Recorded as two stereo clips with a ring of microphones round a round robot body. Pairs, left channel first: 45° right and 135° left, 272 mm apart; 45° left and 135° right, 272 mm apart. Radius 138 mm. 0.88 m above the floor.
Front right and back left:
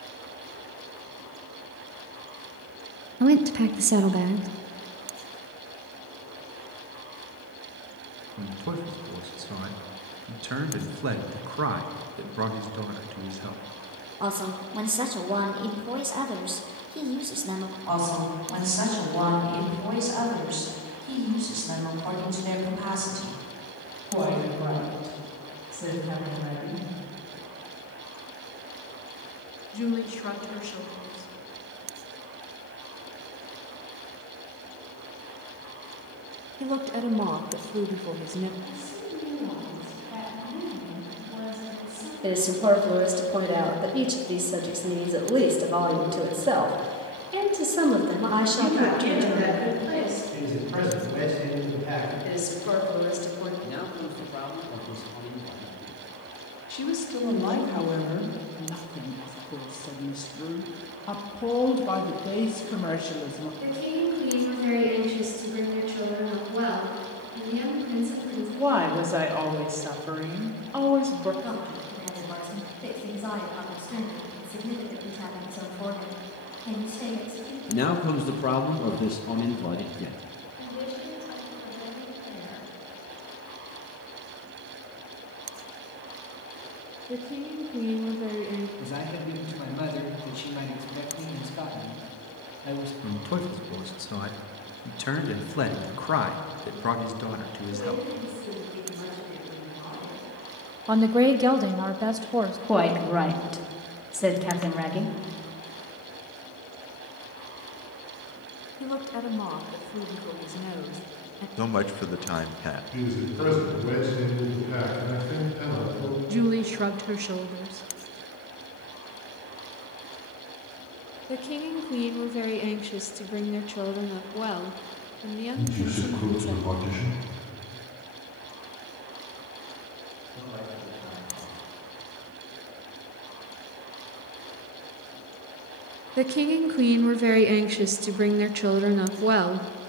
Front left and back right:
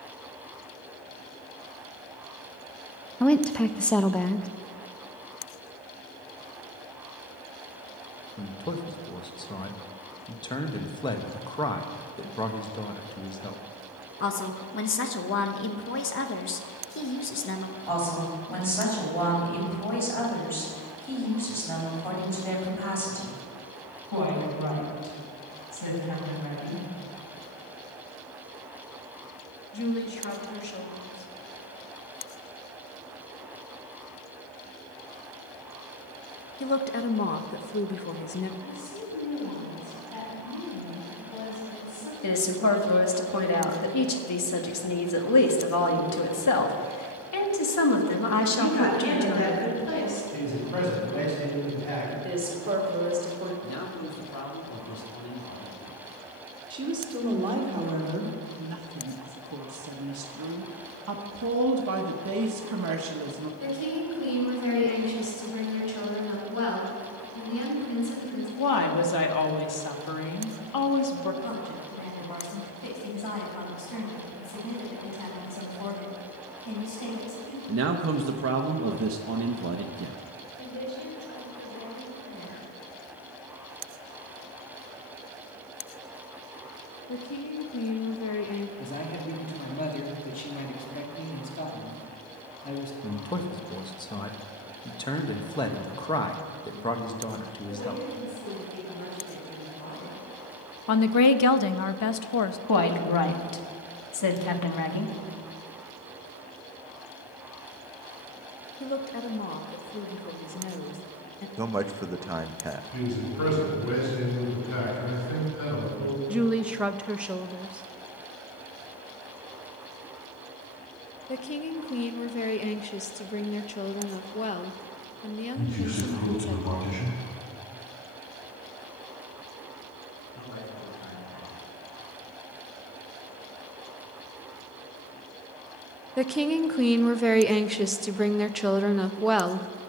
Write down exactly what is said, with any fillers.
I went to pack the saddlebag. When the Teufelsdrost saw it, he turned and fled with a cry that brought his daughter to his help. Also, when such a one employs others, he uses them. Also, when such a one employs others, he uses them according to their capacity. Quite right, said Hammurabi. Julie shrugged her shoulders. He looked at a moth that flew before his nose. It is superfluous to point out that each of these subjects needs at least a volume to itself, and to some of them I shall not get into that good place. It is at present the best thing in the packet. It is superfluous to point out who's the problem. She was still alive, however. Nothing, of course, said Miss Drew, appalled by the base commercialism. The king and queen were very anxious to bring their children up well, and the young prince and princess. Why was I always suffering? Always broken. Fixing his eye upon the stern and significantly tapping his own forehead. Can you state it? Now comes the problem of this uninvited guest. The king and queen were very angry. As I had written to my mother that she might expect me in Scotland, I was. When Teufelsdrost saw it, he turned and fled with a cry that brought his daughter to his help. On the grey gelding, our best horse. Quite right, said Captain Raggy. He looked at a moth that flew before his nose. So much for the time passed. He is at present the best in the pack, and I think Ella will... Julie shrugged her shoulders. The king and queen were very anxious to bring their children up well, and the young prince and princess... The king and queen were very anxious to bring their children up well,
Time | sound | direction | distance
3.2 | a woman speaking | 130° left | 0.5 m
8.4 | a man speaking | 115° left | 1.0 m
14.2 | a woman speaking | 70° left | 1.2 m
17.9 | a woman speaking | 125° left | 4.5 m
24.1 | a woman speaking | 60° left | 5.5 m
29.7 | a woman speaking | 5° right | 1.8 m
36.6 | a woman speaking | 80° left | 0.9 m
38.6 | a woman speaking | 45° left | 5 m
42.2 | a woman speaking | 65° left | 1.8 m
48.5 | a woman speaking | 85° left | 5.5 m
50.3 | a man speaking | 125° left | 5.5 m
52.2 | a woman speaking | 65° right | 3.5 m
53.6 | a man speaking | 15° left | 1.8 m
56.7 | a woman speaking | 60° right | 2 m
58.6 | a woman speaking | 115° right | 1.1 m
63.6 | a woman speaking | 85° left | 5.5 m
68.6 | a woman speaking | 55° left | 1.7 m
71.4 | a woman speaking | 40° left | 5.5 m
77.7 | a man speaking | 100° right | 0.8 m
80.6 | a woman speaking | 10° right | 4 m
87.1 | a woman speaking | 55° left | 0.9 m
88.8 | a man speaking | 15° right | 2.5 m
93.0 | a man speaking | 25° right | 1.1 m
97.7 | a woman speaking | 110° left | 5.5 m
100.9 | a woman speaking | 60° left | 0.7 m
102.7 | a woman speaking | 45° left | 1.4 m
108.8 | a woman speaking | 15° right | 1.0 m
111.6 | a man speaking | 60° right | 0.7 m
112.9 | a man speaking | 15° left | 4.5 m
116.3 | a woman speaking | 140° left | 0.5 m
121.3 | a woman speaking | 5° left | 0.6 m
125.5 | a man speaking | 30° left | 2 m
130.3 | a man speaking | 65° left | 4 m
136.2 | a woman speaking | 135° left | 0.5 m